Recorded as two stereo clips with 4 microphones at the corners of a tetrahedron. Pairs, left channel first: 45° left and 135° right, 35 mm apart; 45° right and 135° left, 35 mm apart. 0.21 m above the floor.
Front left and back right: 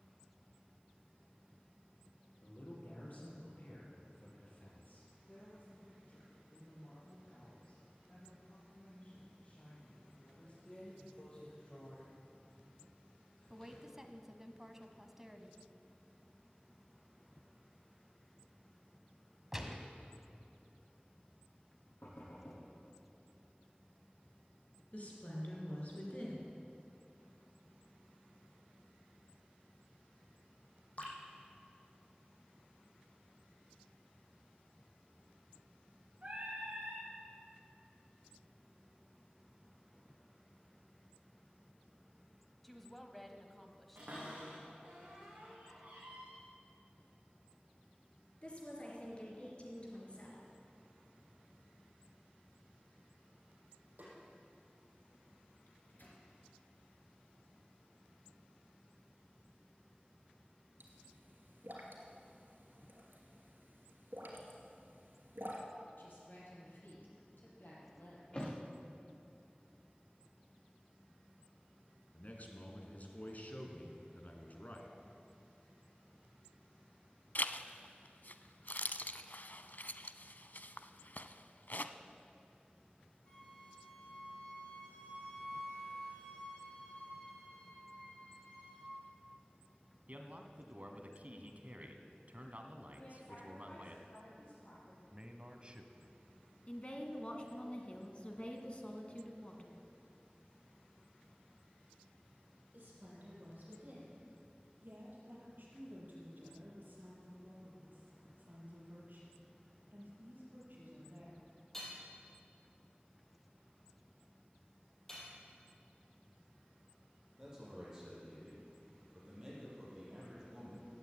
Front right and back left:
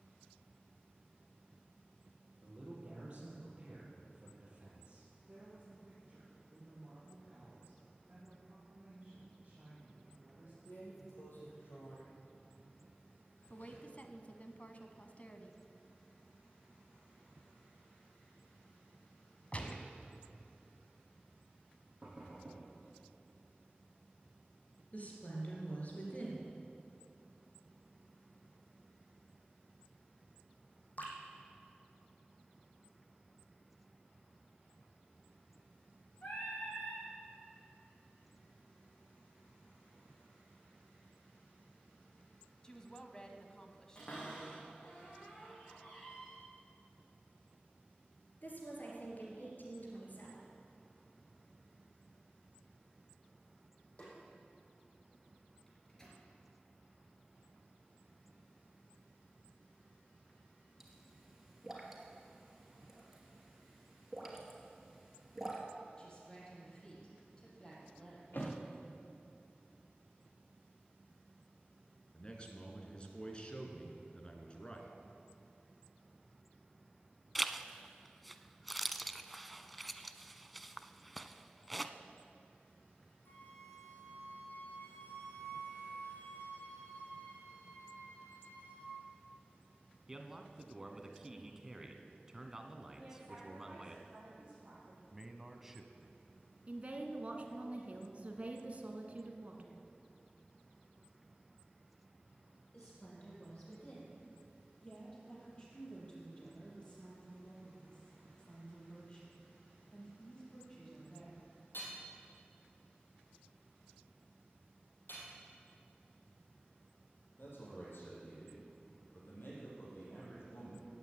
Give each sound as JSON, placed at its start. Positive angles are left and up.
{"t": 2.4, "sound": "a man speaking", "azimuth_deg": 75, "distance_m": 5.5}
{"t": 5.3, "sound": "a woman speaking", "azimuth_deg": 80, "distance_m": 6.5}
{"t": 10.7, "sound": "a drawer", "azimuth_deg": -20, "distance_m": 4.5}
{"t": 13.5, "sound": "a woman speaking", "azimuth_deg": -65, "distance_m": 1.2}
{"t": 19.5, "sound": "a gunshot", "azimuth_deg": -65, "distance_m": 1.4}
{"t": 22.0, "sound": "knocking", "azimuth_deg": 70, "distance_m": 5.0}
{"t": 24.9, "sound": "a woman speaking", "azimuth_deg": 0, "distance_m": 4.0}
{"t": 31.0, "sound": "dripping", "azimuth_deg": 0, "distance_m": 2.5}
{"t": 36.2, "sound": "singing", "azimuth_deg": -85, "distance_m": 4.0}
{"t": 42.6, "sound": "a woman speaking", "azimuth_deg": -35, "distance_m": 1.2}
{"t": 44.0, "sound": "a cupboard door", "azimuth_deg": -90, "distance_m": 6.5}
{"t": 48.4, "sound": "a woman speaking", "azimuth_deg": -10, "distance_m": 3.0}
{"t": 54.0, "sound": "a snare drum", "azimuth_deg": -100, "distance_m": 5.0}
{"t": 55.7, "sound": "a microwave", "azimuth_deg": 30, "distance_m": 3.5}
{"t": 60.8, "sound": "a pop", "azimuth_deg": -140, "distance_m": 2.5}
{"t": 66.0, "sound": "a woman speaking", "azimuth_deg": 25, "distance_m": 6.0}
{"t": 68.3, "sound": "a thud", "azimuth_deg": -15, "distance_m": 3.5}
{"t": 72.1, "sound": "a man speaking", "azimuth_deg": 15, "distance_m": 2.5}
{"t": 77.3, "sound": "a zipper", "azimuth_deg": 45, "distance_m": 0.5}
{"t": 83.2, "sound": "a flute", "azimuth_deg": -15, "distance_m": 4.5}
{"t": 90.1, "sound": "a man speaking", "azimuth_deg": -150, "distance_m": 1.5}
{"t": 93.0, "sound": "a woman speaking", "azimuth_deg": 70, "distance_m": 7.0}
{"t": 95.1, "sound": "a man speaking", "azimuth_deg": -155, "distance_m": 1.2}
{"t": 96.7, "sound": "a woman speaking", "azimuth_deg": 90, "distance_m": 1.9}
{"t": 102.7, "sound": "a woman speaking", "azimuth_deg": -100, "distance_m": 6.5}
{"t": 104.8, "sound": "a woman speaking", "azimuth_deg": -105, "distance_m": 6.0}
{"t": 111.7, "sound": "hammering", "azimuth_deg": -35, "distance_m": 4.0}
{"t": 117.4, "sound": "a man speaking", "azimuth_deg": -65, "distance_m": 6.0}